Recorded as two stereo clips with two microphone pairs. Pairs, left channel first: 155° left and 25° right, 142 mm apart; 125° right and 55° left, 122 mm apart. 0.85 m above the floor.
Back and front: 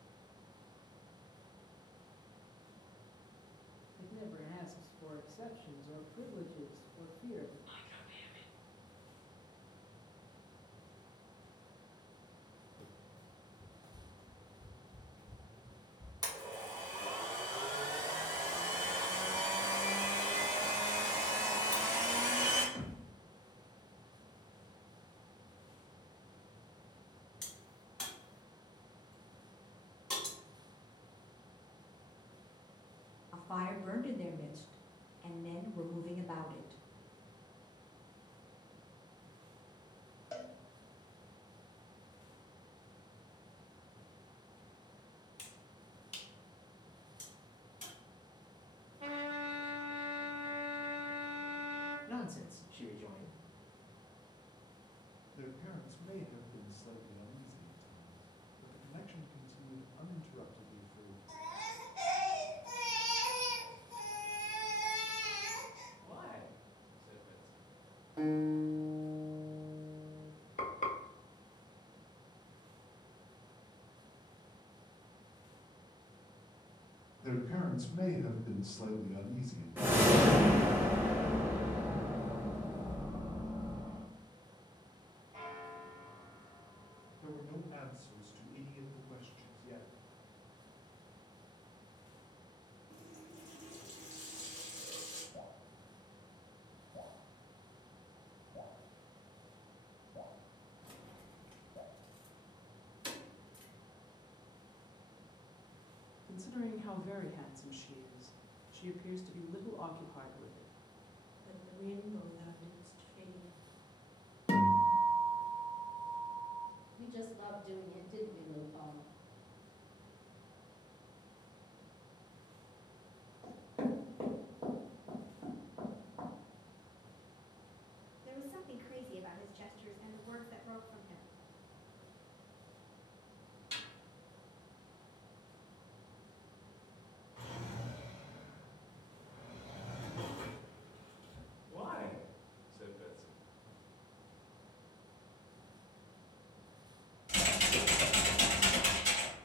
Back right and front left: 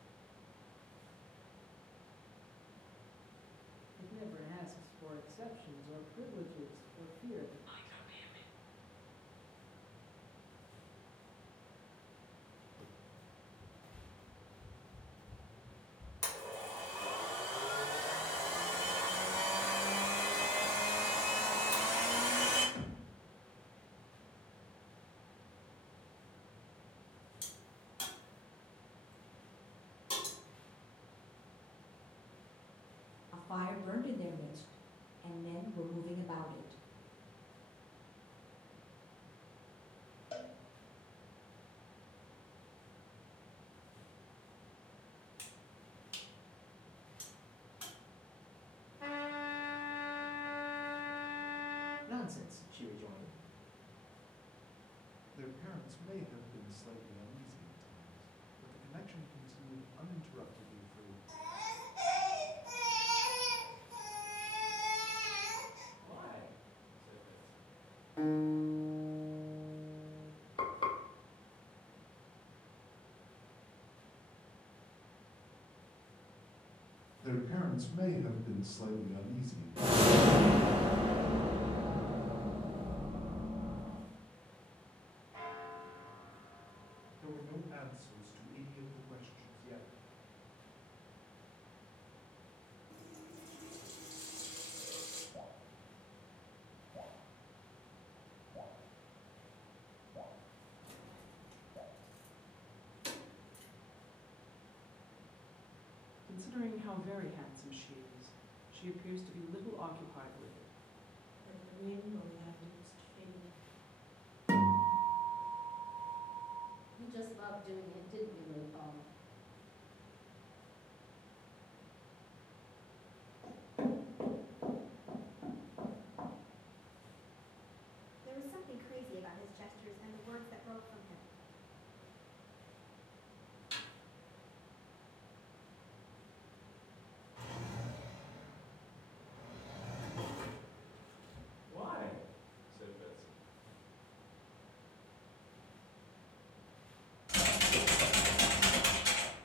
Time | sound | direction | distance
4.0 | a man speaking | 110° left | 0.6 m
7.7 | whispering | 25° right | 1.4 m
12.8 | running footsteps | 120° left | 1.4 m
16.2 | a blender | 70° right | 1.3 m
22.8 | a thud | 155° right | 0.8 m
27.4 | a crack | 120° right | 1.2 m
33.3 | a woman speaking | 125° right | 0.5 m
40.3 | a cowbell | 140° right | 0.7 m
45.4 | a finger snap | 120° left | 0.9 m
47.2 | a crack | 25° right | 1.8 m
49.0 | a trumpet | 10° right | 1.0 m
52.1 | a man speaking | 95° left | 0.7 m
55.4 | a man speaking | 140° left | 0.6 m
61.3 | a baby crying | 20° left | 1.8 m
66.0 | a man speaking | 55° left | 0.8 m
68.2 | a guitar | 60° right | 0.8 m
70.6 | frying | 175° right | 0.7 m
77.2 | a man speaking | 155° right | 1.1 m
79.8 | a whoosh | 45° left | 0.7 m
85.3 | a bell | 15° right | 1.4 m
87.2 | a man speaking | 120° left | 1.4 m
92.9 | a running tap | 10° left | 1.2 m
95.3 | dripping | 155° left | 0.9 m
100.8 | keys jangling | 25° left | 0.8 m
106.3 | a woman speaking | 115° left | 0.5 m
111.5 | a woman speaking | 45° left | 1.3 m
114.5 | a guitar | 120° left | 0.5 m
117.0 | a woman speaking | 35° right | 1.5 m
123.4 | knocking | 20° left | 1.5 m
128.2 | a woman speaking | 5° right | 1.0 m
133.7 | a snare drum | 20° left | 1.9 m
137.4 | a drawer | 15° left | 1.8 m
141.7 | a man speaking | 120° right | 1.1 m
147.3 | typing on a keyboard | 5° right | 1.7 m